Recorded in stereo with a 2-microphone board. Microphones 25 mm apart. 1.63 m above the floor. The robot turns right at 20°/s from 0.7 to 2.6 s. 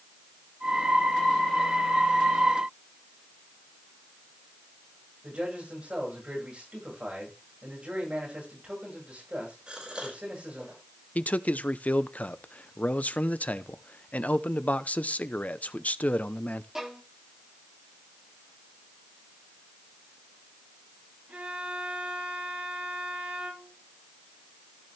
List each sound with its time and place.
5.2 s a man speaking: 50° right (ahead or behind), 9 m
9.7 s a gasp: 35° right (ahead or behind), 6 m
11.2 s a man speaking: 70° left (ahead or behind), 0.8 m
16.8 s a violin: 15° right (ahead or behind), 2 m
21.3 s a violin: 60° right (ahead or behind), 3.5 m